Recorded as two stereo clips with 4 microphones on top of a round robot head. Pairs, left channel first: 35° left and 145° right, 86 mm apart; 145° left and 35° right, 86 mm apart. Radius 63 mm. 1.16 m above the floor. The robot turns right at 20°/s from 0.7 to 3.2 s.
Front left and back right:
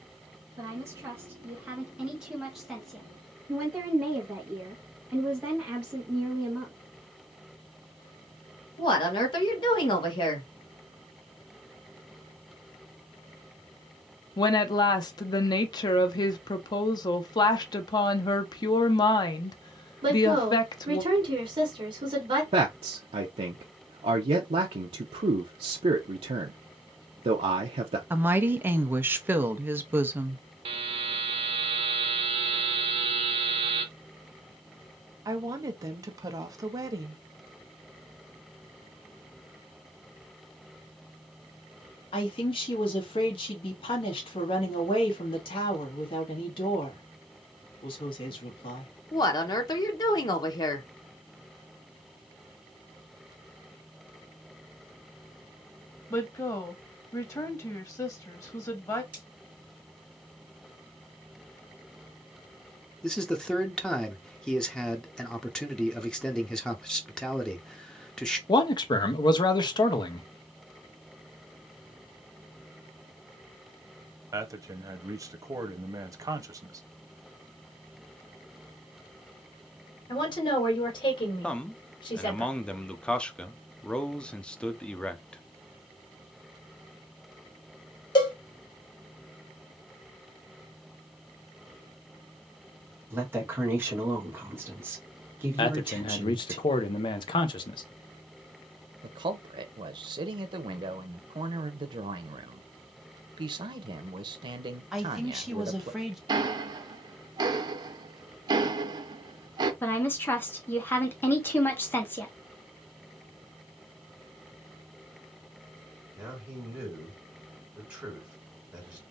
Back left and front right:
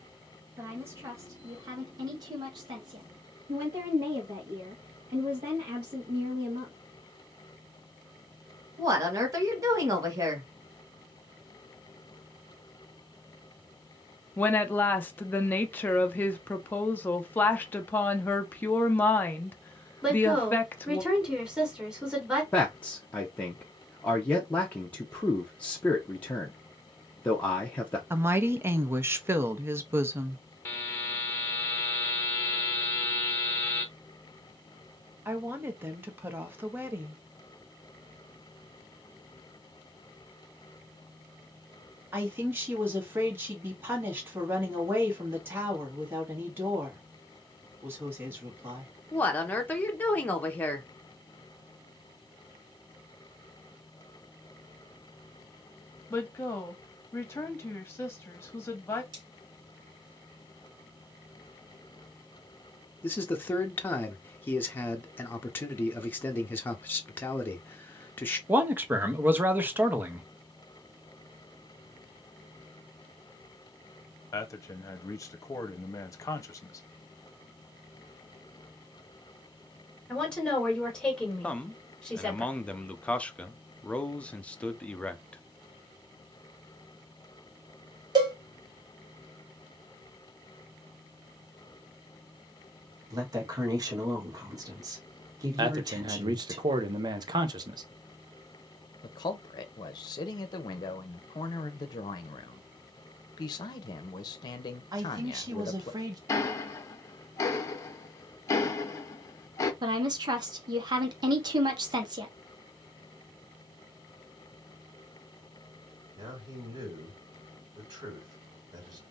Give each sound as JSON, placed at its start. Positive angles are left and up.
{"t": 0.6, "sound": "a woman speaking", "azimuth_deg": -95, "distance_m": 1.0}
{"t": 3.5, "sound": "a woman speaking", "azimuth_deg": -65, "distance_m": 1.2}
{"t": 8.8, "sound": "a woman speaking", "azimuth_deg": 15, "distance_m": 1.3}
{"t": 14.4, "sound": "a woman speaking", "azimuth_deg": 75, "distance_m": 0.5}
{"t": 20.0, "sound": "a woman speaking", "azimuth_deg": -115, "distance_m": 1.3}
{"t": 22.5, "sound": "a man speaking", "azimuth_deg": -140, "distance_m": 0.6}
{"t": 28.1, "sound": "a woman speaking", "azimuth_deg": -85, "distance_m": 0.7}
{"t": 30.6, "sound": "a buzzer", "azimuth_deg": -145, "distance_m": 0.8}
{"t": 35.2, "sound": "a woman speaking", "azimuth_deg": -100, "distance_m": 0.9}
{"t": 42.1, "sound": "a man speaking", "azimuth_deg": 25, "distance_m": 1.6}
{"t": 49.1, "sound": "a woman speaking", "azimuth_deg": 75, "distance_m": 0.9}
{"t": 56.1, "sound": "a woman speaking", "azimuth_deg": 85, "distance_m": 1.4}
{"t": 59.1, "sound": "cutlery clinking", "azimuth_deg": -70, "distance_m": 2.0}
{"t": 63.0, "sound": "a man speaking", "azimuth_deg": 110, "distance_m": 0.7}
{"t": 68.5, "sound": "a man speaking", "azimuth_deg": 25, "distance_m": 0.8}
{"t": 74.3, "sound": "a man speaking", "azimuth_deg": 180, "distance_m": 0.9}
{"t": 80.1, "sound": "a woman speaking", "azimuth_deg": 65, "distance_m": 1.6}
{"t": 81.4, "sound": "a man speaking", "azimuth_deg": 95, "distance_m": 0.7}
{"t": 88.2, "sound": "a cowbell", "azimuth_deg": 0, "distance_m": 1.1}
{"t": 93.1, "sound": "a woman speaking", "azimuth_deg": -80, "distance_m": 1.3}
{"t": 95.6, "sound": "a man speaking", "azimuth_deg": 5, "distance_m": 0.6}
{"t": 99.0, "sound": "a man speaking", "azimuth_deg": -175, "distance_m": 0.7}
{"t": 104.9, "sound": "a man speaking", "azimuth_deg": -60, "distance_m": 1.0}
{"t": 106.3, "sound": "ticking", "azimuth_deg": -170, "distance_m": 0.6}
{"t": 109.8, "sound": "a woman speaking", "azimuth_deg": -25, "distance_m": 1.1}
{"t": 116.2, "sound": "a man speaking", "azimuth_deg": -75, "distance_m": 1.9}